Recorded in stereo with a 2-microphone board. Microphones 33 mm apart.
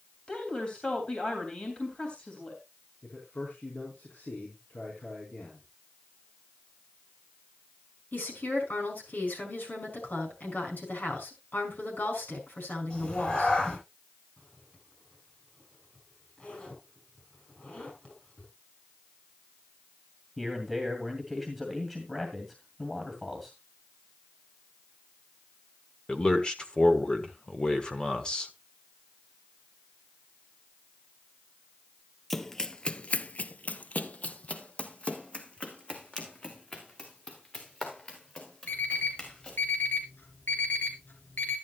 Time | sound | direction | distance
0.3 | a woman speaking | 30° left (ahead or behind) | 3 m
3.0 | a man speaking | 65° left (ahead or behind) | 4 m
8.1 | a woman speaking | 65° left (ahead or behind) | 5 m
12.9 | a cat meowing | 40° left (ahead or behind) | 6 m
14.4 | a zipper | 35° left (ahead or behind) | 6 m
20.4 | a man speaking | 15° left (ahead or behind) | 2.5 m
26.1 | a man speaking | 30° left (ahead or behind) | 1.3 m
32.3 | running footsteps | 5° left (ahead or behind) | 0.7 m
38.7 | an alarm clock | 65° left (ahead or behind) | 3.5 m